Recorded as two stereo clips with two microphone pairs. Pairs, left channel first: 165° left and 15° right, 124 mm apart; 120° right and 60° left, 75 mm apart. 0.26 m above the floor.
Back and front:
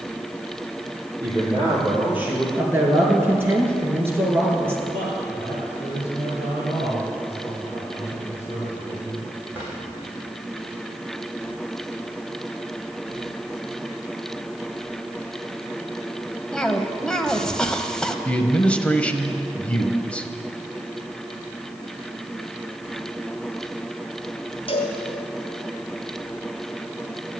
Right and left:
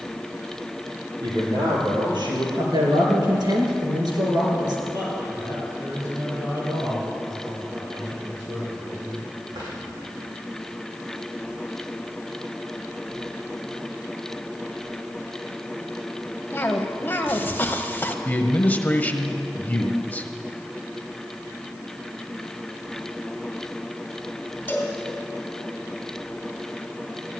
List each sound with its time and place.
1.2 s a man speaking: 50° left, 5.5 m; by 2.5 s 65° left, 5.5 m
2.5 s a man speaking: 55° left, 3.5 m
4.9 s a man speaking: 100° left, 6.5 m
9.5 s a drawer: 60° left, 7 m
16.5 s a cough: 115° right, 1.0 m
18.2 s a man speaking: 130° right, 1.0 m
24.7 s a cowbell: straight behind, 2.5 m